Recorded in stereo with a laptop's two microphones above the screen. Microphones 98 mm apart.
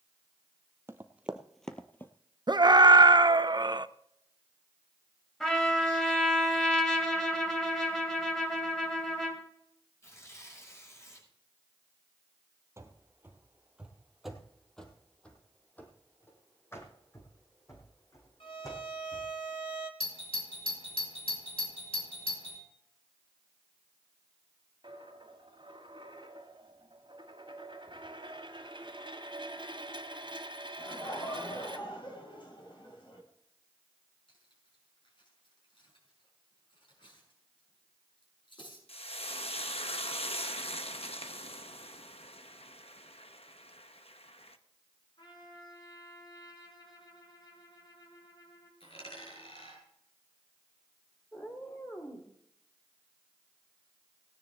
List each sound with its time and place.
0.9 s running footsteps: 25° right (ahead or behind), 1.3 m; by 2.1 s 25° left (ahead or behind), 1.1 m
2.5 s a scream: 45° right (ahead or behind), 0.6 m
5.4 s a trumpet: 5° left (ahead or behind), 3 m
10.0 s tearing paper: 30° left (ahead or behind), 5.5 m
12.8 s running footsteps: 30° right (ahead or behind), 1.5 m; by 19.3 s 40° left (ahead or behind), 3.5 m
18.4 s a violin: 60° left (ahead or behind), 1.3 m
20.0 s a doorbell: 65° left (ahead or behind), 3.5 m
24.8 s a dropped coin: 55° right (ahead or behind), 2.0 m
30.8 s laughter: 55° left (ahead or behind), 5.5 m
34.3 s cutlery clinking: 60° left (ahead or behind), 6.5 m
38.9 s frying: 75° left (ahead or behind), 0.9 m
45.2 s a trumpet: 45° left (ahead or behind), 5.5 m
48.8 s a dropped coin: 75° left (ahead or behind), 6.5 m
51.3 s a cat meowing: 25° left (ahead or behind), 1.7 m